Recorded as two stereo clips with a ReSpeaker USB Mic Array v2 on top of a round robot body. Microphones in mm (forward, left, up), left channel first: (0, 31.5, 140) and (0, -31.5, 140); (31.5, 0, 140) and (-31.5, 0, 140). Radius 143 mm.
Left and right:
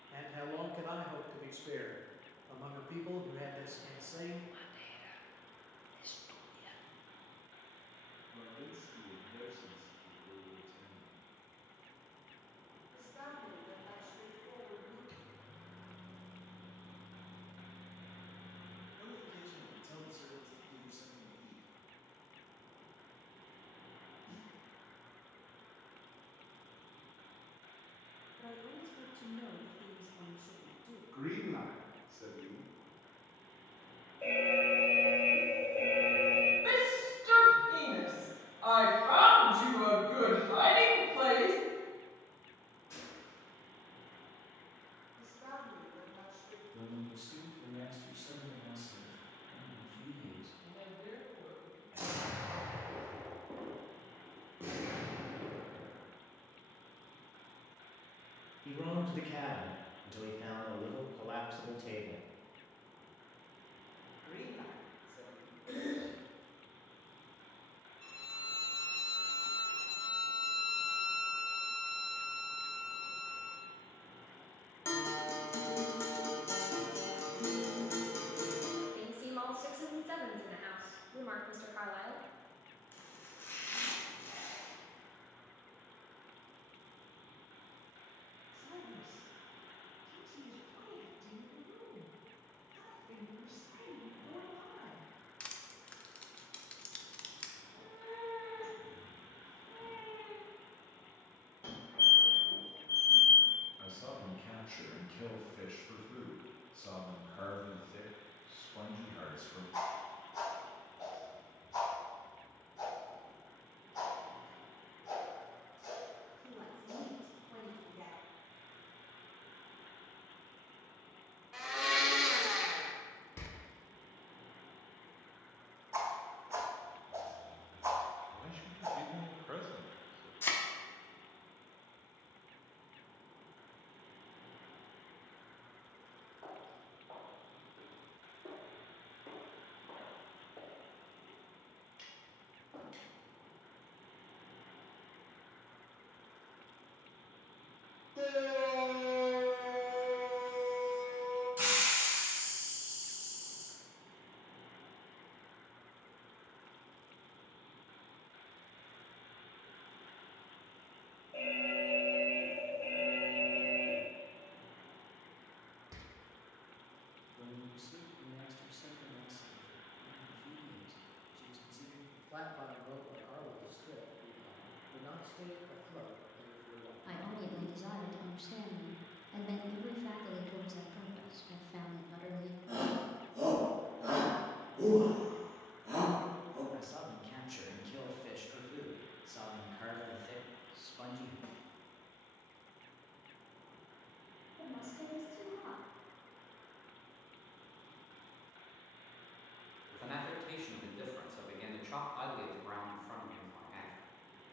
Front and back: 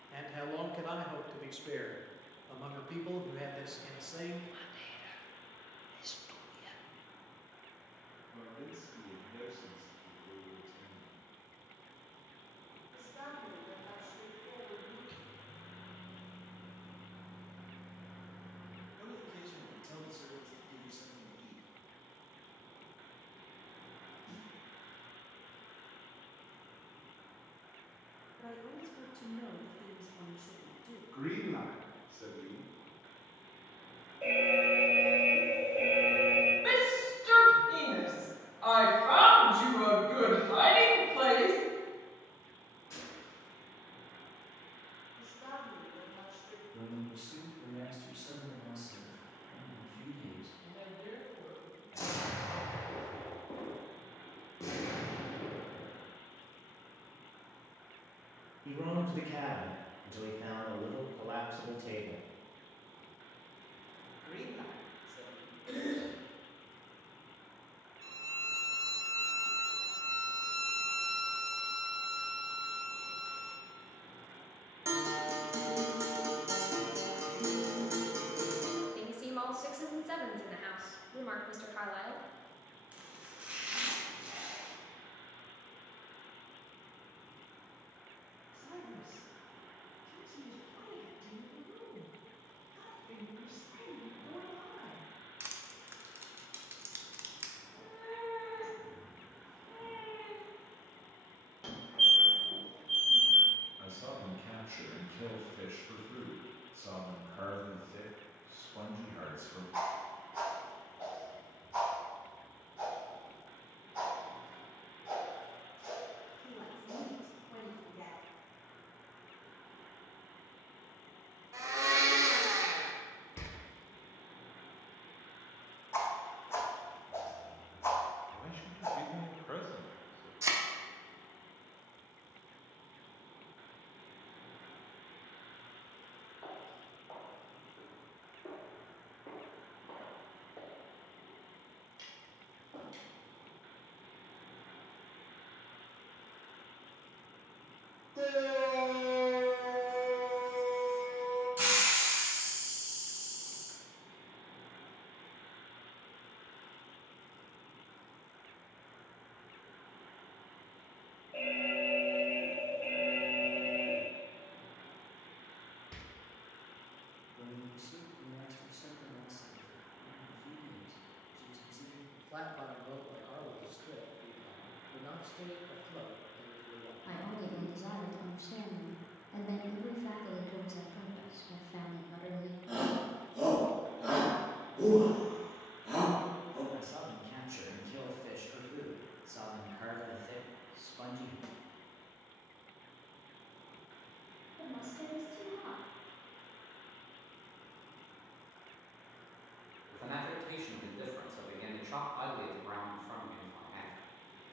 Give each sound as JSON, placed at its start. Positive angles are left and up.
{"t": 0.1, "sound": "a man speaking", "azimuth_deg": -100, "distance_m": 0.8}
{"t": 4.5, "sound": "whispering", "azimuth_deg": 75, "distance_m": 0.6}
{"t": 8.3, "sound": "a man speaking", "azimuth_deg": -110, "distance_m": 1.5}
{"t": 12.9, "sound": "a woman speaking", "azimuth_deg": 15, "distance_m": 1.6}
{"t": 15.1, "sound": "a microwave", "azimuth_deg": 85, "distance_m": 1.9}
{"t": 19.0, "sound": "a man speaking", "azimuth_deg": 70, "distance_m": 1.5}
{"t": 24.3, "sound": "a snare drum", "azimuth_deg": -30, "distance_m": 0.7}
{"t": 28.4, "sound": "a woman speaking", "azimuth_deg": 55, "distance_m": 0.7}
{"t": 31.1, "sound": "a man speaking", "azimuth_deg": -125, "distance_m": 1.6}
{"t": 34.2, "sound": "an alarm", "azimuth_deg": 130, "distance_m": 0.9}
{"t": 36.6, "sound": "a shout", "azimuth_deg": -90, "distance_m": 1.4}
{"t": 42.9, "sound": "a gunshot", "azimuth_deg": 45, "distance_m": 1.3}
{"t": 45.2, "sound": "a woman speaking", "azimuth_deg": -90, "distance_m": 2.0}
{"t": 46.7, "sound": "a man speaking", "azimuth_deg": -105, "distance_m": 2.0}
{"t": 50.6, "sound": "a woman speaking", "azimuth_deg": 55, "distance_m": 1.8}
{"t": 51.9, "sound": "an explosion", "azimuth_deg": -35, "distance_m": 0.6}
{"t": 58.6, "sound": "a man speaking", "azimuth_deg": -175, "distance_m": 0.8}
{"t": 64.2, "sound": "a man speaking", "azimuth_deg": 95, "distance_m": 1.0}
{"t": 65.7, "sound": "a cough", "azimuth_deg": 95, "distance_m": 1.5}
{"t": 68.0, "sound": "a violin", "azimuth_deg": 170, "distance_m": 0.8}
{"t": 74.8, "sound": "a guitar", "azimuth_deg": 135, "distance_m": 0.6}
{"t": 79.0, "sound": "a woman speaking", "azimuth_deg": -110, "distance_m": 0.7}
{"t": 82.9, "sound": "chopping", "azimuth_deg": 125, "distance_m": 0.7}
{"t": 88.5, "sound": "a woman speaking", "azimuth_deg": -115, "distance_m": 1.8}
{"t": 95.4, "sound": "crushing", "azimuth_deg": 155, "distance_m": 0.5}
{"t": 97.6, "sound": "a cat meowing", "azimuth_deg": -90, "distance_m": 1.2}
{"t": 101.6, "sound": "a fire alarm", "azimuth_deg": 90, "distance_m": 1.7}
{"t": 103.8, "sound": "a man speaking", "azimuth_deg": 155, "distance_m": 1.3}
{"t": 109.7, "sound": "a whoosh", "azimuth_deg": 115, "distance_m": 0.9}
{"t": 116.4, "sound": "a woman speaking", "azimuth_deg": -30, "distance_m": 1.2}
{"t": 121.5, "sound": "a blender", "azimuth_deg": -175, "distance_m": 0.6}
{"t": 123.4, "sound": "a door slam", "azimuth_deg": 45, "distance_m": 0.6}
{"t": 125.9, "sound": "a whoosh", "azimuth_deg": -45, "distance_m": 0.6}
{"t": 128.3, "sound": "a man speaking", "azimuth_deg": -35, "distance_m": 0.7}
{"t": 130.4, "sound": "a thud", "azimuth_deg": 145, "distance_m": 0.5}
{"t": 136.4, "sound": "footsteps", "azimuth_deg": -95, "distance_m": 2.0}
{"t": 142.0, "sound": "tapping", "azimuth_deg": -170, "distance_m": 0.9}
{"t": 148.2, "sound": "a shout", "azimuth_deg": -145, "distance_m": 1.1}
{"t": 151.6, "sound": "a hiss", "azimuth_deg": -135, "distance_m": 1.2}
{"t": 161.3, "sound": "an alarm", "azimuth_deg": 55, "distance_m": 0.7}
{"t": 165.9, "sound": "a door slam", "azimuth_deg": -75, "distance_m": 0.5}
{"t": 167.4, "sound": "a man speaking", "azimuth_deg": 0, "distance_m": 1.0}
{"t": 172.1, "sound": "a man speaking", "azimuth_deg": -125, "distance_m": 0.9}
{"t": 177.1, "sound": "a woman speaking", "azimuth_deg": 5, "distance_m": 0.9}
{"t": 182.7, "sound": "a shout", "azimuth_deg": -100, "distance_m": 1.5}
{"t": 186.7, "sound": "a man speaking", "azimuth_deg": 180, "distance_m": 1.0}
{"t": 191.4, "sound": "a snare drum", "azimuth_deg": 105, "distance_m": 0.7}
{"t": 194.6, "sound": "a woman speaking", "azimuth_deg": 110, "distance_m": 1.5}
{"t": 199.9, "sound": "a man speaking", "azimuth_deg": 175, "distance_m": 1.2}